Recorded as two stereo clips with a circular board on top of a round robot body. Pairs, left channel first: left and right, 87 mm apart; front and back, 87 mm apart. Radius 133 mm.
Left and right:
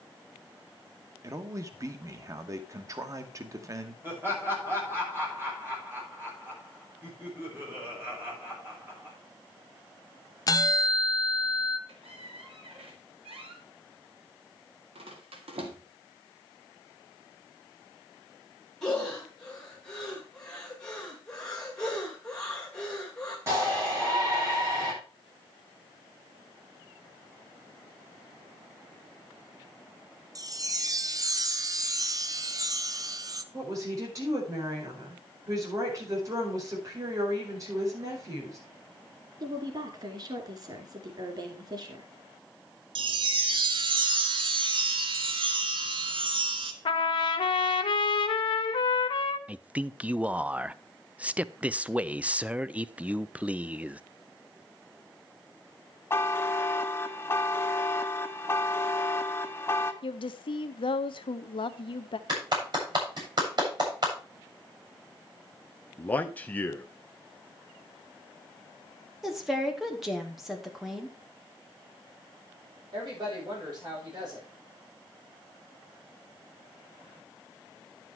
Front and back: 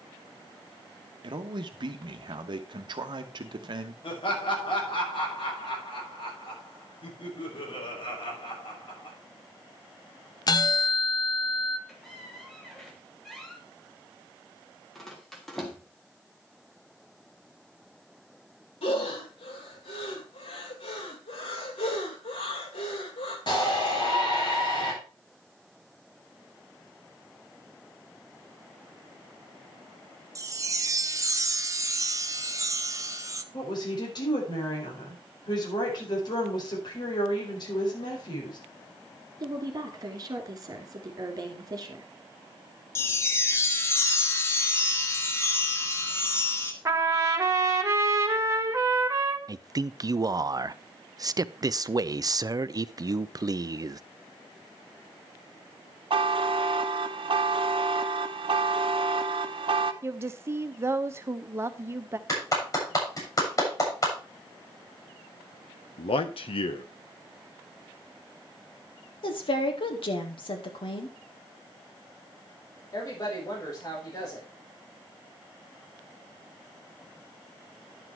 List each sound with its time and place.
1.2 s a man speaking: 145° right, 1.1 m
4.0 s laughter: 25° right, 5.5 m
10.5 s a bell: 40° left, 0.8 m
11.9 s a squeak: 85° right, 2 m
18.8 s breathing: 10° left, 2 m
23.5 s a shout: 35° right, 9 m
30.4 s a chime: 135° right, 0.9 m
33.5 s a woman speaking: 40° right, 4.5 m
39.4 s a woman speaking: 130° right, 3 m
43.0 s a chime: 60° right, 0.8 m
46.9 s a trumpet: 120° left, 0.8 m
49.5 s a man speaking: 160° right, 0.6 m
56.1 s a buzzer: 155° left, 0.8 m
60.0 s a woman speaking: 115° left, 0.8 m
62.3 s a clap: 50° right, 6.5 m
66.0 s a man speaking: 15° left, 0.8 m
69.2 s a woman speaking: 5° right, 1.6 m
72.9 s a woman speaking: 45° right, 6.5 m